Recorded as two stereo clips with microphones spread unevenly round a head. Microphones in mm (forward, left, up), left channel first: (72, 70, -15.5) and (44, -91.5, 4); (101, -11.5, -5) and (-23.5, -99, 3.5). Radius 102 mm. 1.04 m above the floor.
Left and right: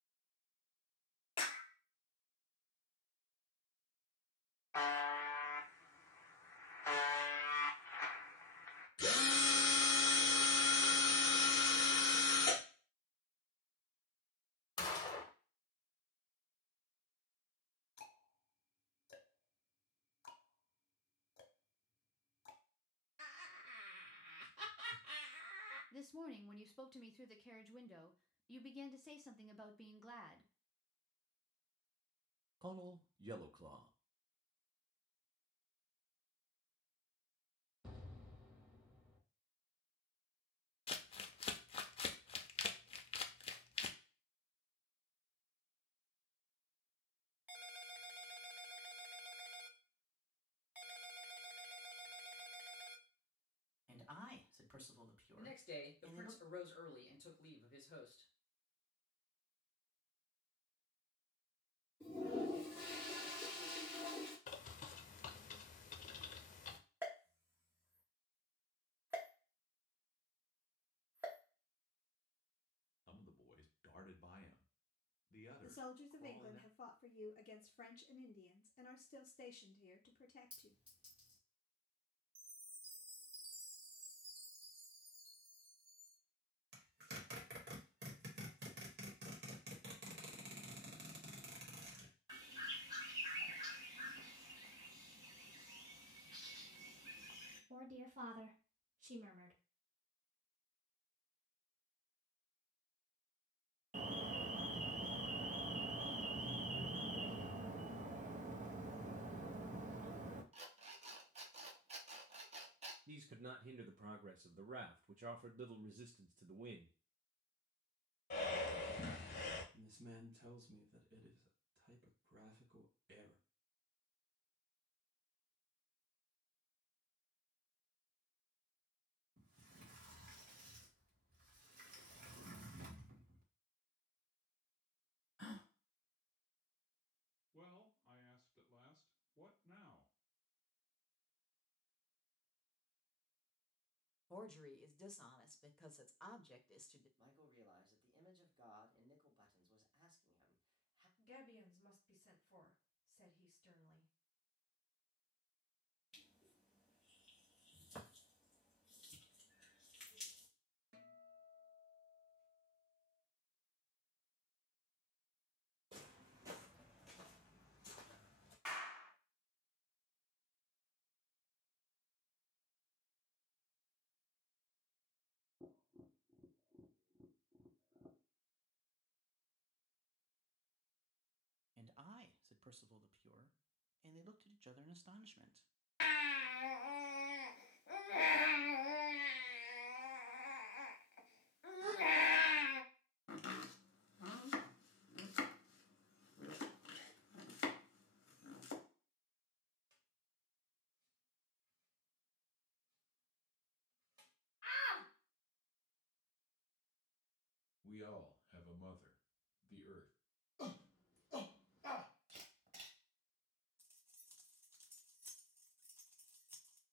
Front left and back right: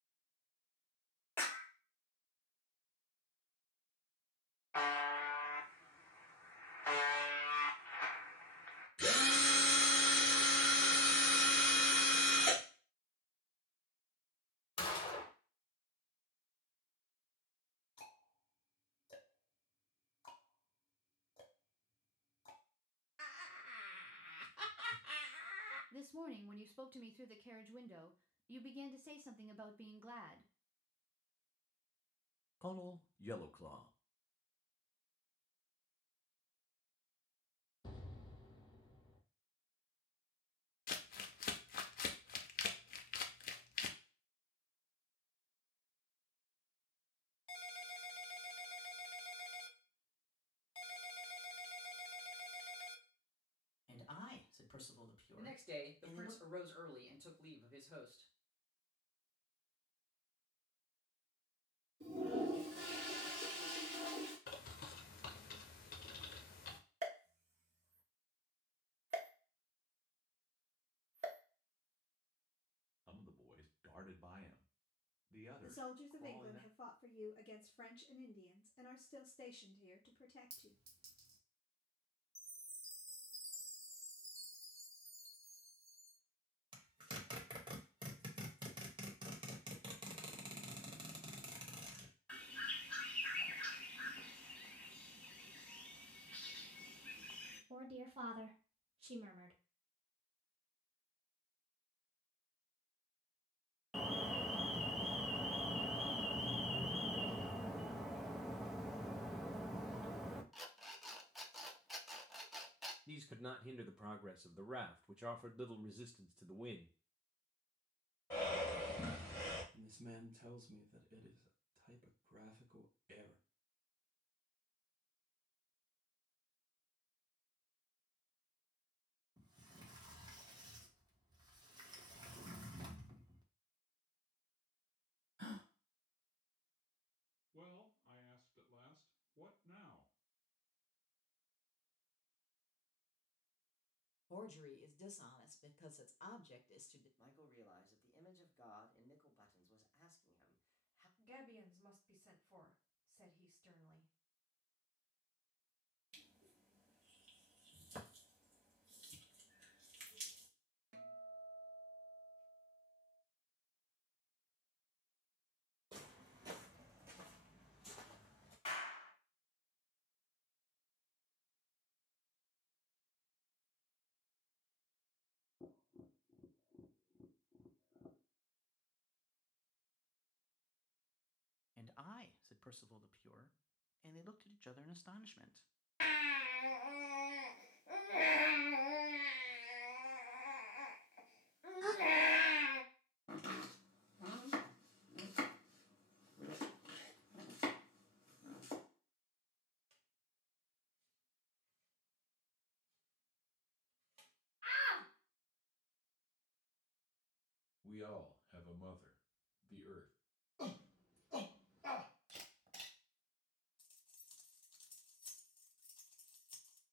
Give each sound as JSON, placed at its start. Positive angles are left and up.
{"t": 1.4, "sound": "a clap", "azimuth_deg": 105, "distance_m": 0.6}
{"t": 4.7, "sound": "a buzzer", "azimuth_deg": 80, "distance_m": 0.7}
{"t": 9.0, "sound": "a drill", "azimuth_deg": 115, "distance_m": 0.9}
{"t": 14.8, "sound": "a gunshot", "azimuth_deg": 50, "distance_m": 0.8}
{"t": 18.0, "sound": "ticking", "azimuth_deg": 95, "distance_m": 1.0}
{"t": 23.2, "sound": "laughter", "azimuth_deg": -55, "distance_m": 1.3}
{"t": 25.9, "sound": "a woman speaking", "azimuth_deg": 150, "distance_m": 0.5}
{"t": 32.6, "sound": "a man speaking", "azimuth_deg": -35, "distance_m": 0.6}
{"t": 37.8, "sound": "an explosion", "azimuth_deg": -20, "distance_m": 1.5}
{"t": 40.9, "sound": "crumpling", "azimuth_deg": 25, "distance_m": 0.6}
{"t": 47.5, "sound": "a ringtone", "azimuth_deg": -20, "distance_m": 1.0}
{"t": 53.9, "sound": "a man speaking", "azimuth_deg": -20, "distance_m": 1.6}
{"t": 55.4, "sound": "a man speaking", "azimuth_deg": 130, "distance_m": 1.1}
{"t": 62.0, "sound": "a toilet flushing", "azimuth_deg": 180, "distance_m": 2.0}
{"t": 64.5, "sound": "a bird", "azimuth_deg": 55, "distance_m": 0.6}
{"t": 67.0, "sound": "a pop", "azimuth_deg": -170, "distance_m": 0.7}
{"t": 73.1, "sound": "a man speaking", "azimuth_deg": 130, "distance_m": 0.7}
{"t": 75.6, "sound": "a woman speaking", "azimuth_deg": 80, "distance_m": 0.5}
{"t": 80.5, "sound": "a clink", "azimuth_deg": 180, "distance_m": 0.9}
{"t": 82.3, "sound": "a chime", "azimuth_deg": -75, "distance_m": 1.4}
{"t": 86.7, "sound": "a zipper", "azimuth_deg": -90, "distance_m": 1.2}
{"t": 92.3, "sound": "a bird", "azimuth_deg": -50, "distance_m": 1.3}
{"t": 97.7, "sound": "a woman speaking", "azimuth_deg": -125, "distance_m": 0.7}
{"t": 103.9, "sound": "an alarm", "azimuth_deg": -55, "distance_m": 0.8}
{"t": 110.5, "sound": "an alarm clock", "azimuth_deg": -55, "distance_m": 0.9}
{"t": 113.1, "sound": "a man speaking", "azimuth_deg": -60, "distance_m": 0.6}
{"t": 118.3, "sound": "breathing", "azimuth_deg": 110, "distance_m": 1.0}
{"t": 119.7, "sound": "a man speaking", "azimuth_deg": -130, "distance_m": 1.2}
{"t": 129.4, "sound": "a sliding door", "azimuth_deg": -90, "distance_m": 1.1}
{"t": 135.4, "sound": "a gasp", "azimuth_deg": 170, "distance_m": 2.5}
{"t": 137.5, "sound": "a man speaking", "azimuth_deg": 175, "distance_m": 2.0}
{"t": 144.3, "sound": "a woman speaking", "azimuth_deg": -5, "distance_m": 0.9}
{"t": 147.2, "sound": "a man speaking", "azimuth_deg": -35, "distance_m": 1.4}
{"t": 151.2, "sound": "a woman speaking", "azimuth_deg": 135, "distance_m": 2.0}
{"t": 156.1, "sound": "crushing", "azimuth_deg": 170, "distance_m": 1.0}
{"t": 160.9, "sound": "a guitar", "azimuth_deg": -130, "distance_m": 0.6}
{"t": 165.9, "sound": "footsteps", "azimuth_deg": -115, "distance_m": 1.3}
{"t": 168.7, "sound": "a clap", "azimuth_deg": -15, "distance_m": 1.6}
{"t": 175.6, "sound": "tapping", "azimuth_deg": -25, "distance_m": 0.7}
{"t": 181.8, "sound": "a man speaking", "azimuth_deg": -45, "distance_m": 0.6}
{"t": 186.0, "sound": "a baby crying", "azimuth_deg": 85, "distance_m": 0.8}
{"t": 191.8, "sound": "a gasp", "azimuth_deg": -60, "distance_m": 0.5}
{"t": 193.3, "sound": "chopping", "azimuth_deg": 100, "distance_m": 0.9}
{"t": 199.9, "sound": "a squeak", "azimuth_deg": -145, "distance_m": 0.9}
{"t": 204.6, "sound": "a shout", "azimuth_deg": 150, "distance_m": 2.0}
{"t": 207.8, "sound": "a man speaking", "azimuth_deg": 125, "distance_m": 1.4}
{"t": 210.6, "sound": "a shout", "azimuth_deg": 125, "distance_m": 2.0}
{"t": 212.3, "sound": "a camera shutter", "azimuth_deg": -125, "distance_m": 1.2}
{"t": 213.8, "sound": "keys jangling", "azimuth_deg": -20, "distance_m": 0.8}